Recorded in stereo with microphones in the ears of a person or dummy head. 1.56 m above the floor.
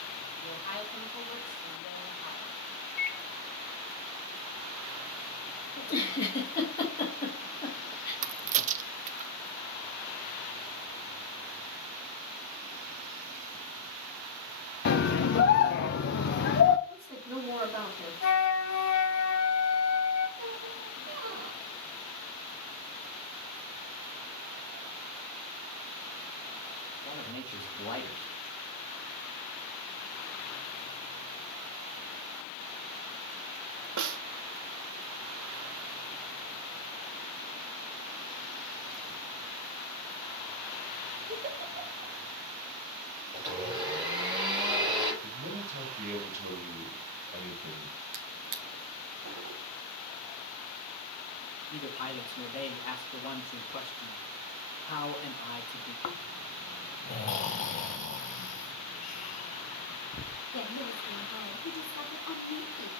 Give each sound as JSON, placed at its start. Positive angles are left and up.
{"t": 0.4, "sound": "a woman speaking", "side_deg": 30, "distance_m": 2.5}
{"t": 3.0, "sound": "a microwave", "side_deg": 55, "distance_m": 1.3}
{"t": 5.8, "sound": "a giggle", "side_deg": 15, "distance_m": 1.2}
{"t": 8.2, "sound": "a crack", "side_deg": -35, "distance_m": 0.7}
{"t": 14.8, "sound": "a scream", "side_deg": 55, "distance_m": 0.6}
{"t": 16.9, "sound": "a woman speaking", "side_deg": 0, "distance_m": 3.5}
{"t": 18.2, "sound": "a flute", "side_deg": 80, "distance_m": 0.8}
{"t": 20.4, "sound": "a squeak", "side_deg": -45, "distance_m": 0.9}
{"t": 27.0, "sound": "a man speaking", "side_deg": 20, "distance_m": 3.0}
{"t": 34.0, "sound": "a snare drum", "side_deg": -70, "distance_m": 0.6}
{"t": 41.3, "sound": "a giggle", "side_deg": -40, "distance_m": 0.9}
{"t": 43.3, "sound": "a blender", "side_deg": -20, "distance_m": 5.0}
{"t": 45.2, "sound": "a man speaking", "side_deg": -45, "distance_m": 3.0}
{"t": 48.1, "sound": "a drawer", "side_deg": -50, "distance_m": 0.9}
{"t": 51.7, "sound": "a man speaking", "side_deg": 35, "distance_m": 1.9}
{"t": 56.0, "sound": "snoring", "side_deg": 35, "distance_m": 0.6}
{"t": 60.5, "sound": "a woman speaking", "side_deg": 85, "distance_m": 1.4}